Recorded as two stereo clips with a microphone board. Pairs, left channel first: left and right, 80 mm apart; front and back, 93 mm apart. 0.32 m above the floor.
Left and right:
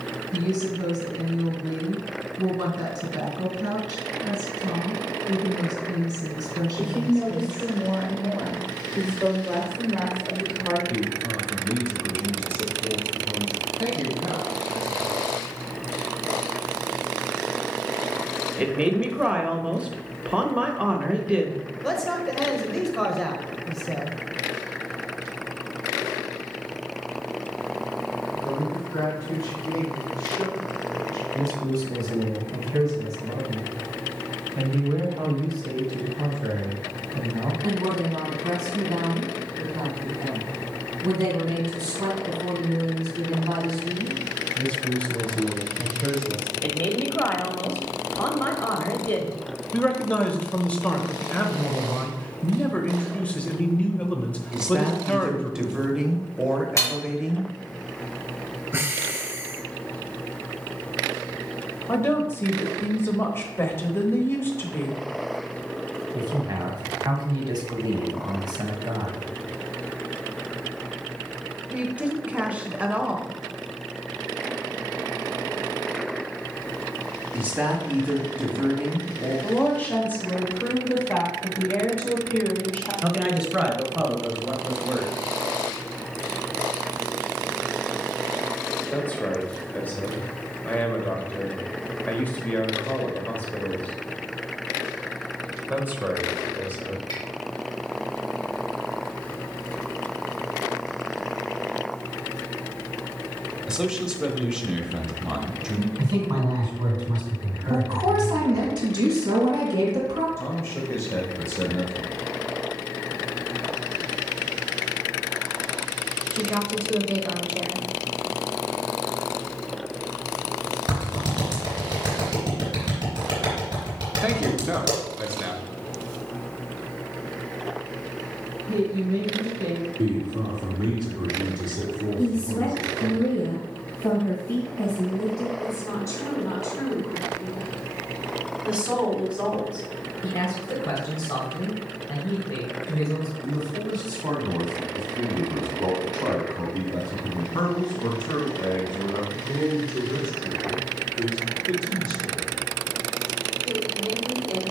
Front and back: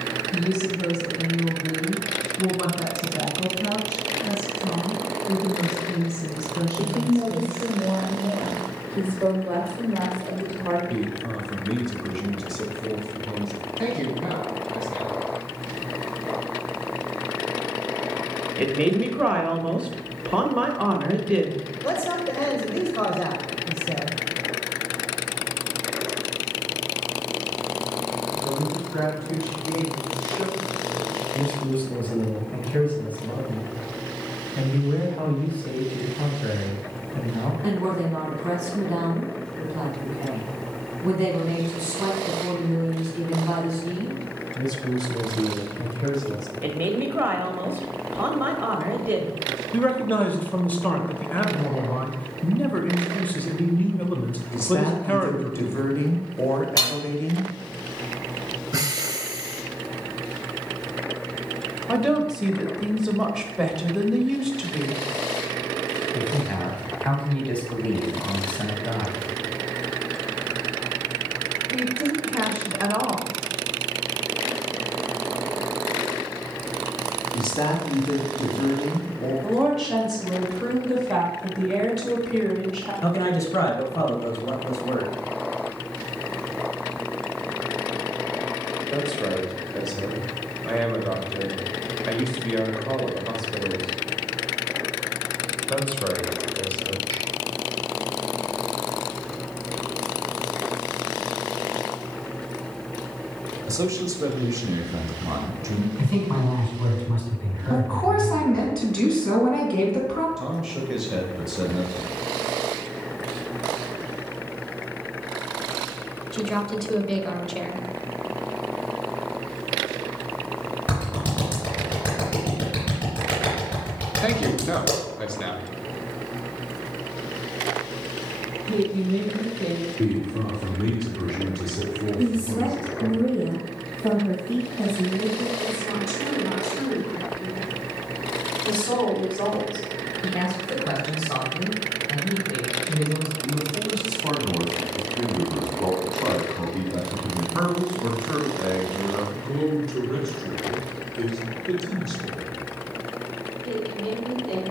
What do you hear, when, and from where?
0.3 s a woman speaking: 60° right, 3.5 m
6.8 s a woman speaking: 155° right, 1.5 m
10.9 s a man speaking: 95° right, 1.1 m
13.8 s a man speaking: 100° right, 3 m
18.6 s a woman speaking: 130° right, 0.9 m
21.8 s a man speaking: 10° left, 1.2 m
28.3 s a man speaking: 55° left, 3 m
31.3 s a man speaking: 65° right, 2 m
37.6 s a woman speaking: 105° right, 3.5 m
44.5 s a man speaking: 20° left, 1.3 m
46.6 s a woman speaking: 130° left, 1.2 m
49.7 s a man speaking: 45° left, 0.9 m
54.5 s a woman speaking: 20° right, 1.5 m
56.8 s hammering: 40° left, 1.6 m
58.7 s breathing: 145° right, 0.7 m
61.9 s a woman speaking: 100° left, 1.1 m
66.1 s a man speaking: 75° right, 1.6 m
71.7 s a woman speaking: 140° right, 0.9 m
77.3 s a woman speaking: 25° right, 1.6 m
79.4 s a woman speaking: 90° left, 1.5 m
83.0 s a man speaking: 20° right, 1.4 m
88.9 s a man speaking: 100° left, 1.5 m
95.7 s a man speaking: 50° right, 1.1 m
97.1 s a finger snap: 70° left, 3 m
103.7 s a man speaking: 165° right, 1.1 m
106.0 s a man speaking: 65° right, 4 m
107.7 s a woman speaking: 80° right, 3 m
110.4 s a man speaking: 100° left, 1.2 m
116.3 s a woman speaking: 75° right, 0.9 m
120.9 s a clap: 70° right, 4 m
124.2 s a man speaking: 60° right, 0.9 m
128.7 s a woman speaking: 65° right, 2.5 m
130.0 s a man speaking: 85° right, 3.5 m
132.2 s a woman speaking: 50° left, 2.0 m
135.6 s a woman speaking: 55° left, 3 m
138.7 s a woman speaking: 15° right, 1.9 m
140.2 s a man speaking: 50° left, 3 m
143.4 s a man speaking: 95° right, 2 m
147.5 s a man speaking: 105° left, 3 m
149.3 s a man speaking: 85° right, 3 m
153.6 s a woman speaking: 105° right, 3.5 m